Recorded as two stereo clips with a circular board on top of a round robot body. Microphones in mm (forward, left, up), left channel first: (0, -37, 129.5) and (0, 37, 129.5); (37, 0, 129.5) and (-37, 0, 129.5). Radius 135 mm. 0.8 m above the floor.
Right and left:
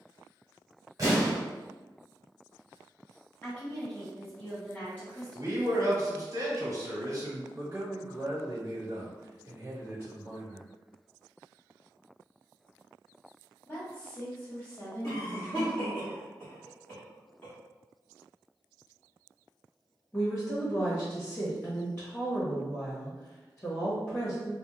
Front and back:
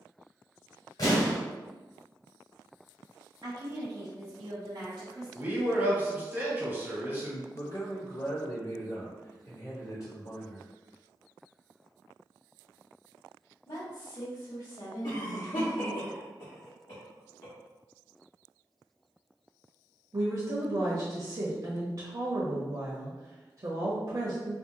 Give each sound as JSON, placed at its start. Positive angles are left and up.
{"t": 1.0, "sound": "an explosion", "azimuth_deg": 40, "distance_m": 1.2}
{"t": 3.4, "sound": "a woman speaking", "azimuth_deg": -155, "distance_m": 1.1}
{"t": 5.3, "sound": "a man speaking", "azimuth_deg": 120, "distance_m": 1.6}
{"t": 7.5, "sound": "a man speaking", "azimuth_deg": 25, "distance_m": 1.3}
{"t": 13.7, "sound": "a woman speaking", "azimuth_deg": -25, "distance_m": 1.6}
{"t": 15.0, "sound": "a cough", "azimuth_deg": -15, "distance_m": 1.6}
{"t": 20.1, "sound": "a woman speaking", "azimuth_deg": -150, "distance_m": 0.9}